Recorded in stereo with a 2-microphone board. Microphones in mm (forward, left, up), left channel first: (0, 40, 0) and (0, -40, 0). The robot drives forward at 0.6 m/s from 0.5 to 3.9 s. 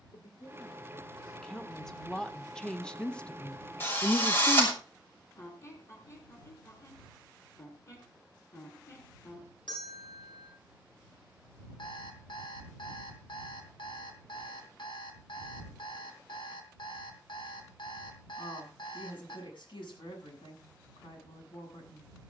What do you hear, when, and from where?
0.1 s a woman speaking: 70° left (ahead or behind), 4 m; by 1.3 s 75° left (ahead or behind), 4 m
1.4 s a woman speaking: 5° left (ahead or behind), 1.8 m; by 4.8 s 20° left (ahead or behind), 0.6 m
3.8 s a drill: 25° left (ahead or behind), 6 m
5.4 s a squeak: 35° left (ahead or behind), 4 m
9.7 s a bell: 80° left, 9 m
11.8 s an alarm clock: 75° left (ahead or behind), 3.5 m
18.4 s a woman speaking: 75° left (ahead or behind), 7.5 m